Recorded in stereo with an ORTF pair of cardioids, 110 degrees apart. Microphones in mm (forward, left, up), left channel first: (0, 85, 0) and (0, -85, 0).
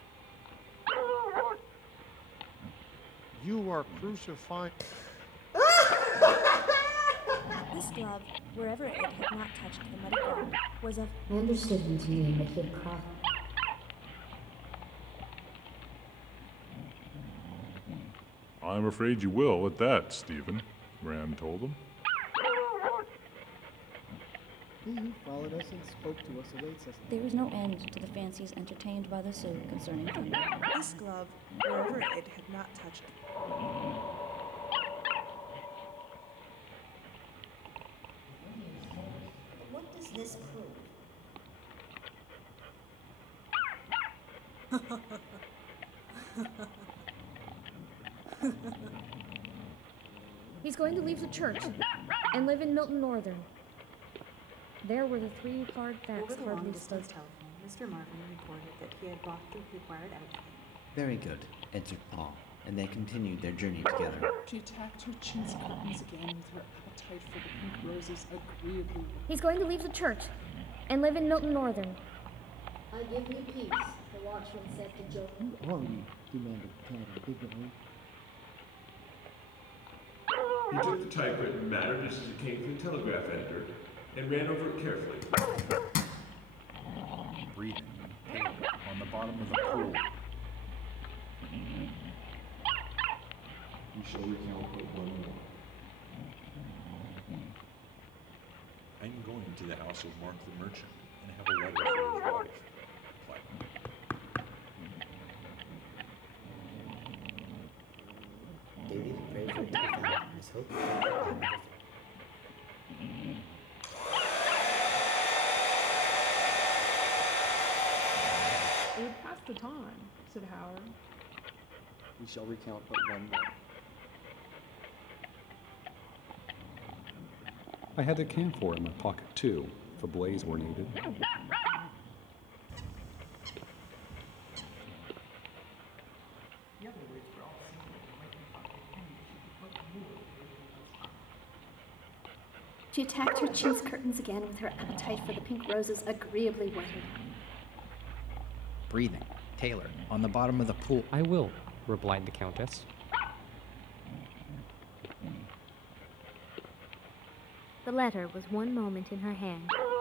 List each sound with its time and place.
3.4 s a man speaking: 5° left, 0.6 m
4.8 s laughter: 15° left, 3.5 m
7.7 s a woman speaking: 30° left, 1.1 m
11.3 s a woman speaking: 15° right, 3.5 m
18.6 s a man speaking: straight ahead, 0.8 m
24.9 s a man speaking: 25° left, 1.3 m
27.1 s a woman speaking: 45° right, 1.3 m
30.7 s a woman speaking: 65° right, 1.3 m
33.2 s a whoosh: 20° left, 0.9 m
38.3 s a man speaking: 60° left, 5 m
39.6 s a woman speaking: 40° right, 6 m
44.7 s laughter: 20° right, 1.0 m
50.6 s a woman speaking: 60° right, 0.7 m
56.2 s a woman speaking: 15° right, 3 m
60.9 s a man speaking: 55° left, 1.6 m
64.5 s a woman speaking: 35° left, 1.6 m
69.3 s a woman speaking: 10° right, 0.8 m
72.9 s a woman speaking: 25° right, 3.5 m
75.4 s a man speaking: 30° right, 1.2 m
80.7 s a man speaking: 45° left, 9.5 m
85.2 s a zipper: 65° left, 3 m
87.5 s a man speaking: 15° right, 2 m
93.9 s a man speaking: 65° right, 7.5 m
99.0 s a man speaking: 60° right, 2.5 m
103.6 s knocking: 10° left, 1.6 m
108.9 s a man speaking: 60° right, 4 m
110.7 s a scream: 65° left, 10 m
113.8 s a hair dryer: 40° left, 9 m
119.0 s a woman speaking: straight ahead, 1.4 m
122.2 s a man speaking: 25° left, 1.7 m
128.0 s a man speaking: 45° left, 1.0 m
132.7 s a bird: 20° right, 1.0 m
136.8 s a man speaking: 10° left, 7.5 m
142.9 s a woman speaking: 10° left, 2 m
148.9 s a man speaking: 55° left, 0.7 m
151.1 s a man speaking: 45° right, 0.5 m
157.9 s a woman speaking: 10° left, 0.6 m